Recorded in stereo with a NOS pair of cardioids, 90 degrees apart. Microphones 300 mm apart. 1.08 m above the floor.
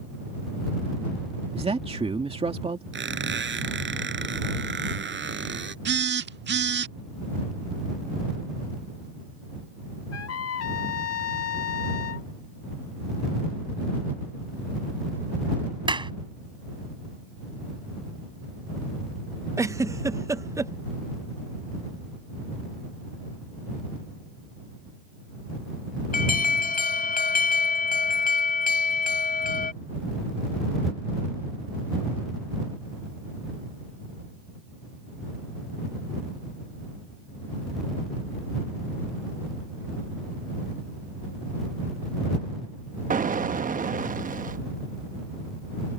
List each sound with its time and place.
1.5 s a man speaking: 20° right
2.9 s a squeak: 40° right
5.8 s a phone buzzing: 40° right
10.1 s a trumpet: 55° left
15.9 s a clap: 15° right
19.6 s a giggle: 10° right
26.1 s an alarm: 30° left
43.1 s an explosion: 25° right